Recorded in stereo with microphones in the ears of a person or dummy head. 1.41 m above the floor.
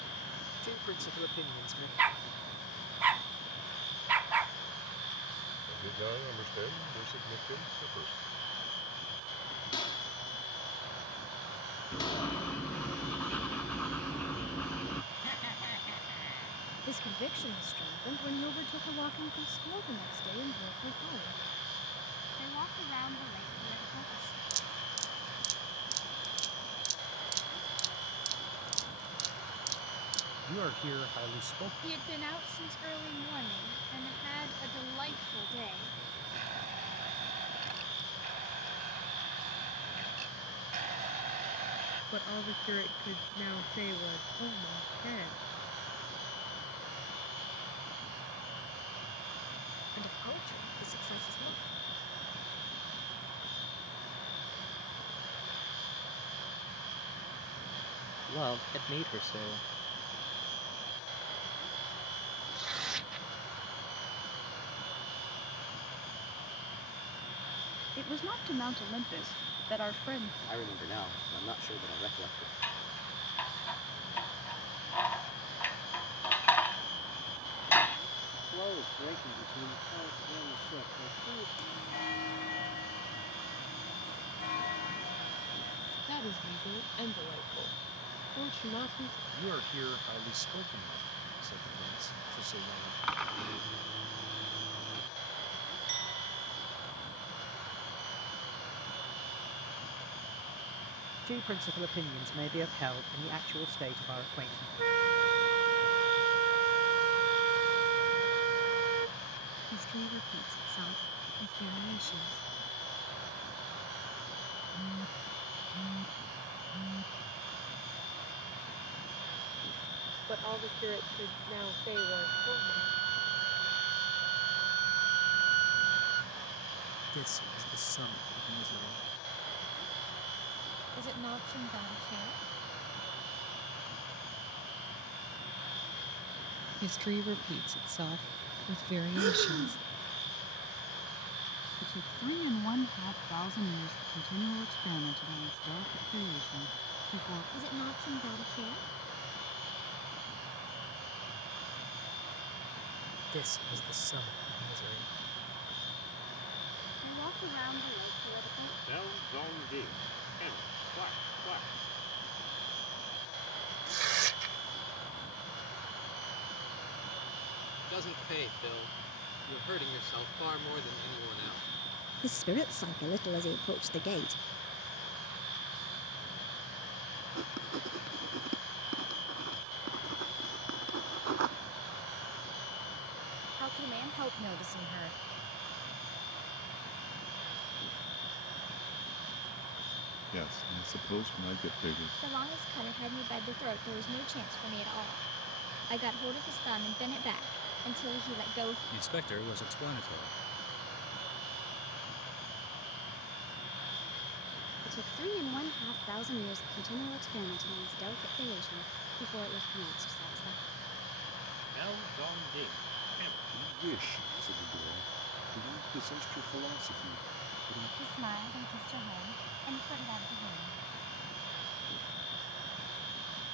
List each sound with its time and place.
0.6 s a man speaking: 80° left
2.0 s a dog barking: 15° right (ahead or behind)
5.6 s a man speaking: 30° right (ahead or behind)
9.7 s a gunshot: 20° left (ahead or behind)
11.9 s writing: 10° left (ahead or behind)
15.1 s laughter: 15° left (ahead or behind)
16.9 s a woman speaking: 40° left (ahead or behind)
22.4 s a woman speaking: 40° left (ahead or behind)
24.5 s dripping: 65° right (ahead or behind)
30.4 s a man speaking: 35° right (ahead or behind)
31.8 s a woman speaking: centre (ahead or behind)
36.3 s a blender: 50° right (ahead or behind)
42.1 s a woman speaking: 45° left (ahead or behind)
50.0 s a woman speaking: 75° left (ahead or behind)
58.3 s a man speaking: 10° left (ahead or behind)
62.5 s tearing paper: 10° right (ahead or behind)
68.0 s a woman speaking: centre (ahead or behind)
70.5 s a man speaking: 10° left (ahead or behind)
72.6 s scissors: 5° left (ahead or behind)
78.3 s a man speaking: 30° left (ahead or behind)
81.6 s a bell: 50° left (ahead or behind)
86.1 s a woman speaking: 30° left (ahead or behind)
89.3 s a man speaking: 70° right (ahead or behind)
93.0 s a drill: centre (ahead or behind)
95.9 s a clink: 45° right (ahead or behind)
101.3 s a man speaking: 15° right (ahead or behind)
104.8 s a flute: 50° right (ahead or behind)
109.7 s a woman speaking: 75° left (ahead or behind)
114.7 s a phone buzzing: 5° right (ahead or behind)
120.3 s a woman speaking: 30° right (ahead or behind)
122.0 s a flute: 55° right (ahead or behind)
127.1 s a man speaking: 65° left (ahead or behind)
131.0 s a woman speaking: 35° right (ahead or behind)
136.8 s a woman speaking: 35° right (ahead or behind)
139.2 s breathing: 70° right (ahead or behind)
141.8 s a woman speaking: 30° left (ahead or behind)
147.5 s a woman speaking: 25° left (ahead or behind)
153.3 s a man speaking: 50° right (ahead or behind)
157.0 s a woman speaking: 75° left (ahead or behind)
158.9 s a man speaking: 40° left (ahead or behind)
163.9 s tearing paper: 60° right (ahead or behind)
167.8 s a man speaking: 70° left (ahead or behind)
172.2 s a woman speaking: 40° left (ahead or behind)
177.3 s writing: 70° right (ahead or behind)
183.6 s a woman speaking: 55° right (ahead or behind)
190.3 s a man speaking: 45° left (ahead or behind)
192.2 s a woman speaking: 40° right (ahead or behind)
198.9 s a man speaking: 45° left (ahead or behind)
204.8 s a woman speaking: 10° left (ahead or behind)
211.7 s a man speaking: 75° right (ahead or behind)
213.5 s a man speaking: 50° right (ahead or behind)
218.0 s a woman speaking: 30° right (ahead or behind)